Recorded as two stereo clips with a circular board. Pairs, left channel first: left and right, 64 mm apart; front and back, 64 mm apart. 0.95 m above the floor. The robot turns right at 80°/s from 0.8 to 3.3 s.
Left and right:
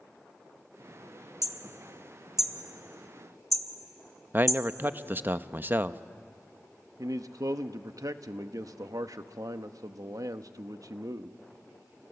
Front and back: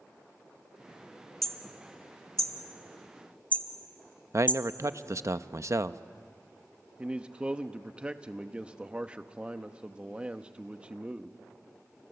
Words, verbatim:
I never touched the stuff myself. He needs clothing to protect him against the harsher climates of the lands to which he moved.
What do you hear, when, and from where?
1.4 s hammering: 85° right, 1.5 m; by 4.6 s 65° left, 1.5 m
4.3 s a man speaking: 145° right, 0.7 m
7.0 s a man speaking: 110° right, 1.0 m